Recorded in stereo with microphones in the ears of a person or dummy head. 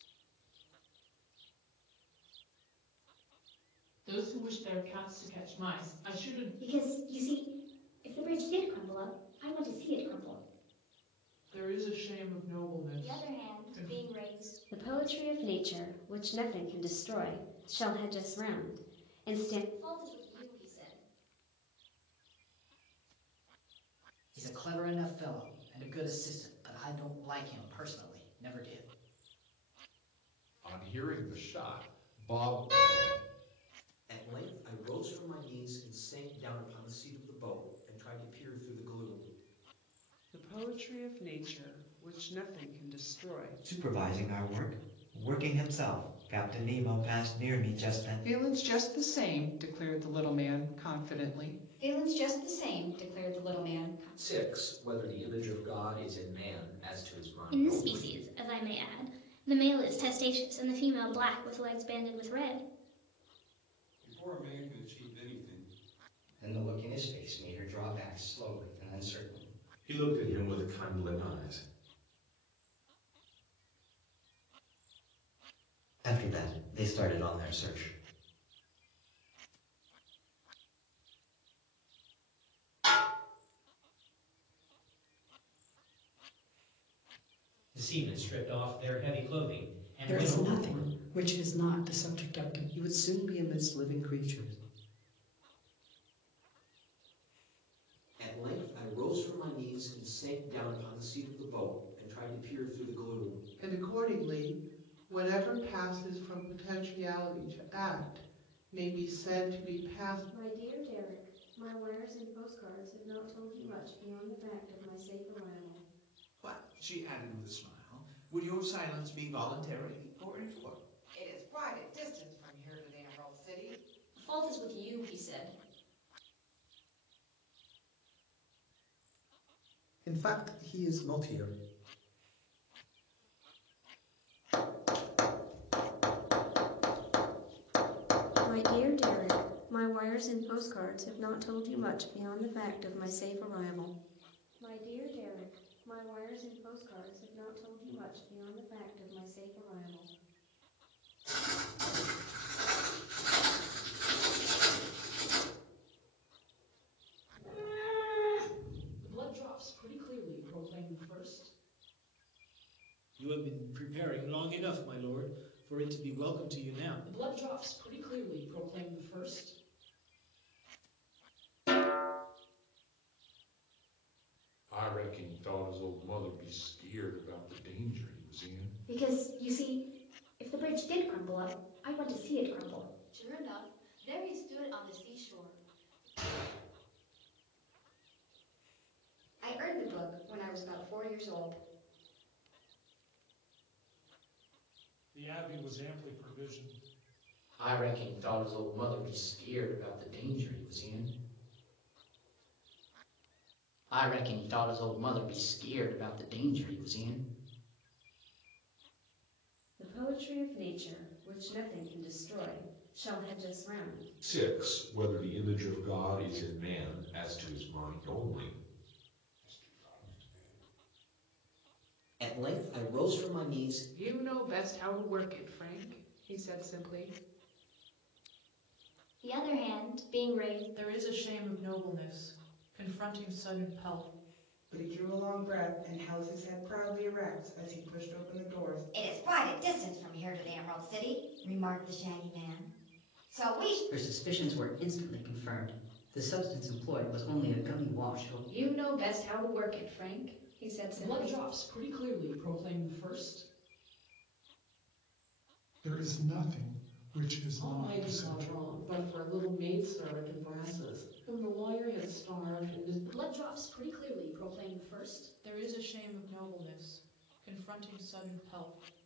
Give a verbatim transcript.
Those who wish their cats to catch mice, I shouldn't. Because, you see, if the bridge did crumble up, I want to see it crumble. There is a shame of nobleness. On the other hand, and being raised. The poetry of nature, which nothing can destroy, shall hedge us round, and stand. Fault is with you, he said. He's a clever enough fellow, and a good assistant, but I don't like him personally. Never did. On hearing the shot, Bob... At length, I rose from my knees and sank down upon the seat of the boat and tried to peer through the gloom. The poetry of nature, which nothing can destroy. Supervising our work, working himself, Captain Nemo passed near me just then. Feeling's just the same, declared the little man confidently. Feeling's just the same, declared the little man. Six, whether the image of God is in man as to his mind. In this species, as I may add, the male is testaceous and the female black with legs banded with red. Before a man could achieve anything. Then the look in his face made her draw back slowly and uncertainly. He looked at him with kindling eyes. After that, they started on their search. The seamen stripped off their heavy clothing and there is nothing which is not the subject of it. You would soon be amidst living creatures. At length, I rose from my knees and sank down upon the seat of the boat and tried to peer through the gloom. And accordingly, whatever passes from potentiality to act may be said to be past. My dear Derek, my wires and postcards have not told you much beyond the fact of my safe arrival. Well, she added with a smile, would your silence be voluntary or informal? It is quite a distance from here to the Emerald City. The fault is with you, he said. In fact, he is not here. My dear Derek, my wires and postcards have not told you much beyond the fact of my safe arrival. My dear Derek, my wires and postcards have not told you much beyond the fact of my safe arrival. The blood drops pretty clearly proclaim first. You have been preparing long enough, my lord, for it to be welcome to you now. The blood drops pretty clearly proclaim the first. I reckon he thought his old mother'd be scared about the danger he was in. Because, you see, if the bridge did crumble up, I want to see it crumble. Sure enough, there he stood on the seashore. I earned the book when I was about four years old. The abbey was amply provisioned. I reckon he thought his old mother would be scared about the danger he was in. I reckon he thought his old mother would be scared about the danger he was in. The poetry of nature, which nothing can destroy, shall hedge us round. Six, whether the image of God is in man as to his mind only. At length, I rose from my knees. You know best how to work it, Frank, he said simply. The other hand, being raised. There is a shame of nobleness, confronting sudden pelf. But he drew a long breath and held his head proudly erect as he pushed open the doors. It is quite a distance from here to the Emerald City, remarked the Shaggy Man. So we... Her suspicions were instantly confirmed. The substance employed was only a gummy wash. You know best how to work it, Frank, he said simply. Blood drops pretty clearly proclaim the first. There is nothing which is not. I was not wrong, but for a little maidservant of Brass's, whom the lawyer had starved, and his blood drops pretty clearly proclaim the first. There is a shame of nobleness, confronting sudden pelf.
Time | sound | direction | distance
4.1 | a woman speaking | 25° right (ahead or behind) | 0.9 m
6.6 | a woman speaking | 55° right (ahead or behind) | 2 m
11.5 | a woman speaking | 70° right (ahead or behind) | 2 m
13.0 | a woman speaking | 45° right (ahead or behind) | 1.8 m
14.7 | a woman speaking | 30° left (ahead or behind) | 0.5 m
19.7 | a woman speaking | 80° right | 1.6 m
24.4 | a man speaking | 65° right (ahead or behind) | 0.9 m
30.6 | a man speaking | 40° left (ahead or behind) | 1.0 m
32.7 | a door slam | 60° right (ahead or behind) | 2 m
34.1 | a man speaking | 65° left (ahead or behind) | 0.9 m
40.3 | a woman speaking | 5° left (ahead or behind) | 0.7 m
43.6 | a man speaking | 40° right (ahead or behind) | 0.8 m
48.2 | a woman speaking | 85° left | 0.7 m
51.8 | a woman speaking | 45° left (ahead or behind) | 1.4 m
54.2 | a man speaking | 70° right (ahead or behind) | 2 m
57.5 | a woman speaking | 60° right (ahead or behind) | 0.6 m
64.0 | a man speaking | 45° right (ahead or behind) | 2 m
66.4 | a man speaking | 80° right | 1.9 m
69.9 | a man speaking | 60° right (ahead or behind) | 1.7 m
76.0 | a man speaking | 70° left (ahead or behind) | 0.9 m
82.8 | dishes clattering | 30° right (ahead or behind) | 1.0 m
87.7 | a man speaking | 40° right (ahead or behind) | 1.9 m
90.1 | a man speaking | 50° left (ahead or behind) | 1.0 m
92.8 | a man speaking | 70° left (ahead or behind) | 0.8 m
98.2 | a man speaking | 60° right (ahead or behind) | 2 m
103.6 | a woman speaking | 75° right (ahead or behind) | 1.6 m
110.3 | a woman speaking | 80° right | 2 m
116.4 | a man speaking | 25° right (ahead or behind) | 0.9 m
121.2 | a woman speaking | 65° right (ahead or behind) | 1.8 m
124.2 | a woman speaking | 35° right (ahead or behind) | 1.5 m
130.1 | a man speaking | 75° left (ahead or behind) | 0.6 m
134.5 | tapping | 35° left (ahead or behind) | 0.6 m
138.4 | a woman speaking | 85° left | 0.6 m
144.6 | a woman speaking | 10° right (ahead or behind) | 1.4 m
151.3 | writing | 65° right (ahead or behind) | 2.5 m
157.3 | a cat meowing | 15° right (ahead or behind) | 1.3 m
159.0 | a woman speaking | 80° right | 1.9 m
163.2 | a man speaking | 70° right (ahead or behind) | 0.7 m
167.1 | a woman speaking | 40° right (ahead or behind) | 1.7 m
171.7 | a snare drum | 50° left (ahead or behind) | 1.0 m
174.7 | a man speaking | 55° left (ahead or behind) | 0.9 m
178.9 | a woman speaking | 50° left (ahead or behind) | 0.7 m
183.1 | a woman speaking | 70° right (ahead or behind) | 1.2 m
186.2 | a gunshot | 45° right (ahead or behind) | 1.7 m
189.4 | a woman speaking | 65° right (ahead or behind) | 1.5 m
195.1 | a man speaking | 15° right (ahead or behind) | 1.2 m
197.6 | a man speaking | 60° right (ahead or behind) | 1.8 m
203.9 | a man speaking | 40° left (ahead or behind) | 0.9 m
209.8 | a woman speaking | 35° right (ahead or behind) | 1.2 m
214.2 | a man speaking | 40° right (ahead or behind) | 0.9 m
219.4 | whispering | 65° right (ahead or behind) | 1.1 m
222.2 | a man speaking | 30° right (ahead or behind) | 1.2 m
223.9 | a woman speaking | 75° right (ahead or behind) | 0.7 m
229.2 | a woman speaking | 45° left (ahead or behind) | 1.2 m
230.8 | a woman speaking | 65° right (ahead or behind) | 0.9 m
234.7 | a woman speaking | 70° right (ahead or behind) | 1.7 m
238.9 | a woman speaking | 30° right (ahead or behind) | 1.7 m
243.9 | a man speaking | 75° left (ahead or behind) | 0.9 m
248.5 | a woman speaking | 40° right (ahead or behind) | 1.6 m
251.0 | a woman speaking | 25° right (ahead or behind) | 1.6 m
255.8 | a man speaking | 25° right (ahead or behind) | 0.8 m
257.6 | a woman speaking | 50° right (ahead or behind) | 2 m
263.1 | a woman speaking | 75° right (ahead or behind) | 2 m
265.4 | a woman speaking | 30° right (ahead or behind) | 0.8 m